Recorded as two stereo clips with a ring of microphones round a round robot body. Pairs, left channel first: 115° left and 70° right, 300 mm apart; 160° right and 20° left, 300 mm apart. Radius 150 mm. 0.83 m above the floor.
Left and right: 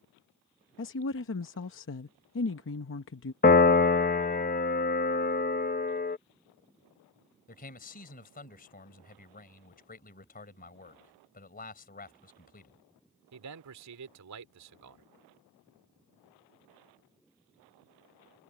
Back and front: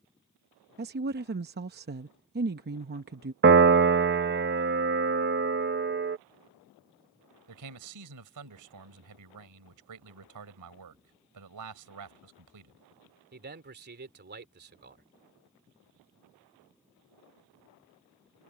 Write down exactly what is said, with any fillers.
As he would have himself said, any greenhorn could do. There came a season of thunderstorms and heavy rain, which greatly retarded my work, but at last the raft was completed. He then proceeded to light the cigar.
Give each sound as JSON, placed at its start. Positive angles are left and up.
{"t": 0.8, "sound": "a woman speaking", "azimuth_deg": 75}
{"t": 3.4, "sound": "a piano", "azimuth_deg": 60}
{"t": 7.5, "sound": "a man speaking", "azimuth_deg": 50}
{"t": 13.3, "sound": "a man speaking", "azimuth_deg": -35}